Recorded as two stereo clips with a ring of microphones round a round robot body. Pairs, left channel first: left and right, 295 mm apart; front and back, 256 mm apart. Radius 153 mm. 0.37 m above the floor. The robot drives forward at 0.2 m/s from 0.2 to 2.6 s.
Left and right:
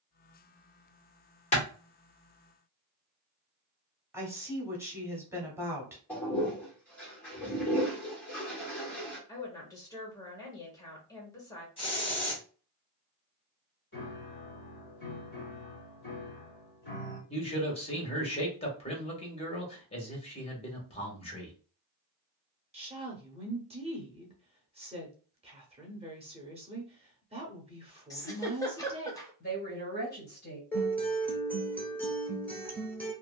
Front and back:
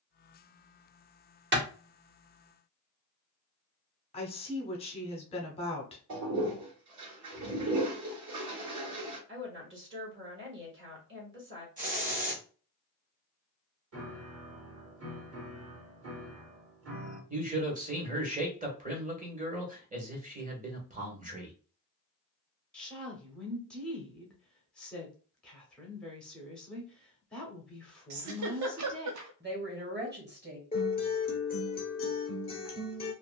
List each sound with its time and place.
1.5 s a clap: 150° left, 1.4 m
4.1 s a woman speaking: 20° right, 1.0 m
6.1 s a toilet flushing: 175° left, 1.6 m
9.3 s a woman speaking: 165° left, 1.4 m
11.8 s a hiss: 150° left, 1.6 m
13.9 s a piano: 150° left, 1.4 m
17.3 s a man speaking: 145° left, 1.2 m
22.7 s a woman speaking: 80° right, 1.0 m
28.1 s a giggle: 170° left, 0.7 m
29.4 s a woman speaking: 140° left, 1.7 m
30.7 s a guitar: 15° left, 1.3 m